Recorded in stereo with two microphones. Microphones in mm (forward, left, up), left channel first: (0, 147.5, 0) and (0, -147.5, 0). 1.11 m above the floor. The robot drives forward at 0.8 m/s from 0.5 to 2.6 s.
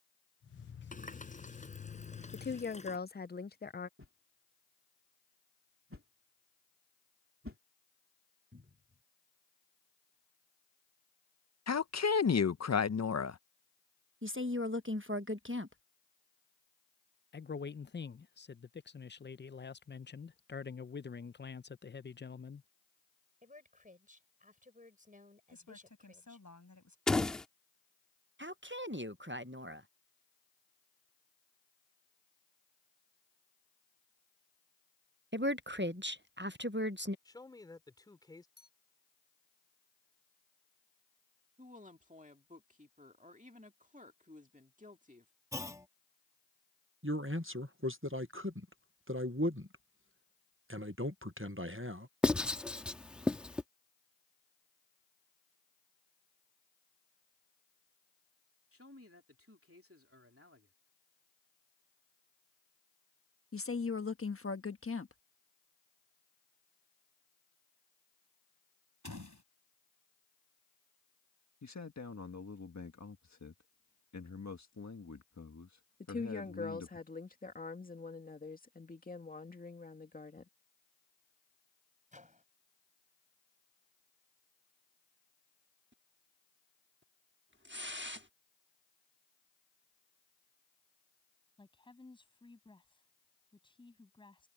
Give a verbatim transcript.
The two young girls had linked their arms. How can you? Cried Nora. You say you are looking for a good camp. Aggravating thing, said the vixenish lady last mentioned, darting a withering glance at the heavy gentleman. Edward Cridge, afterwards known as Bishop took him so long that it was... How can you? Cried Nora. Edward Cridge, afterwards... Show me that the two cases... Who will employ a bookkeeper or even a clerk who has been guilty of... Your answer was that I couldn't, that I wouldn't, and I don't pretend I have. Show me that the two cases are analogous. You say you are looking for a good camp. He sat down on the little bank opposite, in her most languid pose. The two young girls had linked their arms in one another's and began wandering round the garden. Like heaven's free breath, which he who grasps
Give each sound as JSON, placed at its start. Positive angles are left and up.
{"t": 0.9, "sound": "a running tap", "side_deg": 25}
{"t": 2.3, "sound": "a woman speaking", "side_deg": 35}
{"t": 4.0, "sound": "a whoosh", "side_deg": -45}
{"t": 8.5, "sound": "a cupboard door", "side_deg": -35}
{"t": 11.7, "sound": "a woman speaking", "side_deg": 60}
{"t": 14.2, "sound": "a woman speaking", "side_deg": -40}
{"t": 17.3, "sound": "a man speaking", "side_deg": 35}
{"t": 23.4, "sound": "a woman speaking", "side_deg": -25}
{"t": 25.5, "sound": "a woman speaking", "side_deg": 75}
{"t": 27.1, "sound": "a door slam", "side_deg": 0}
{"t": 28.4, "sound": "a woman speaking", "side_deg": -40}
{"t": 35.3, "sound": "a woman speaking", "side_deg": -40}
{"t": 37.2, "sound": "a man speaking", "side_deg": 15}
{"t": 38.6, "sound": "a bell", "side_deg": -55}
{"t": 41.6, "sound": "a woman speaking", "side_deg": -25}
{"t": 45.5, "sound": "a clunk", "side_deg": -10}
{"t": 47.0, "sound": "a man speaking", "side_deg": -45}
{"t": 52.2, "sound": "writing", "side_deg": -5}
{"t": 58.7, "sound": "a man speaking", "side_deg": -50}
{"t": 63.5, "sound": "a woman speaking", "side_deg": 45}
{"t": 69.0, "sound": "a door slam", "side_deg": -75}
{"t": 71.6, "sound": "a man speaking", "side_deg": 70}
{"t": 76.0, "sound": "a woman speaking", "side_deg": 30}
{"t": 82.1, "sound": "a microwave", "side_deg": -25}
{"t": 85.9, "sound": "a splash", "side_deg": -40}
{"t": 91.6, "sound": "a woman speaking", "side_deg": 15}